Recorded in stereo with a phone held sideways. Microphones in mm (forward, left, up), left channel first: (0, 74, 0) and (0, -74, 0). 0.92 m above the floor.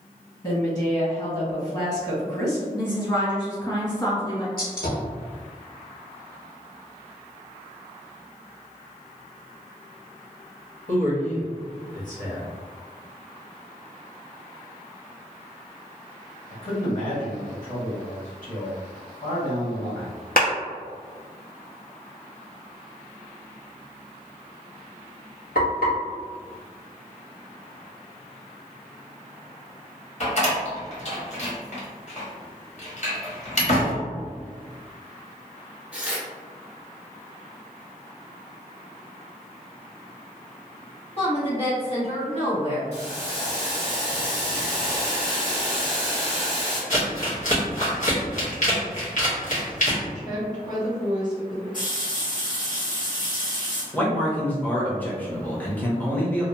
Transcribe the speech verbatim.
Then Medea held up a flask of crisp. Missus Rogers was crying softly, but... Who are you? It said. I couldn't imagine what the trouble was until far down the line. In the dead center of nowhere. Checked by the voice of the... White markings are objectionable and can only be applied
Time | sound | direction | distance
0.4 | a woman speaking | 25° left (ahead or behind) | 1.2 m
2.7 | a woman speaking | 30° left (ahead or behind) | 1.5 m
4.6 | a gunshot | 75° left (ahead or behind) | 1.2 m
10.9 | a man speaking | 60° left (ahead or behind) | 1.2 m
16.5 | a man speaking | 70° left (ahead or behind) | 2.0 m
20.4 | a clap | 75° left (ahead or behind) | 1.0 m
25.6 | frying | 75° left (ahead or behind) | 1.3 m
30.2 | a door slam | 50° left (ahead or behind) | 1.0 m
35.9 | tearing paper | 10° right (ahead or behind) | 0.6 m
41.2 | a woman speaking | 45° left (ahead or behind) | 1.0 m
42.9 | boiling | 55° left (ahead or behind) | 1.1 m
46.9 | crumpling | 60° left (ahead or behind) | 1.2 m
50.1 | a woman speaking | 60° left (ahead or behind) | 1.7 m
51.7 | a running tap | 60° left (ahead or behind) | 1.3 m
53.9 | a man speaking | 10° left (ahead or behind) | 0.8 m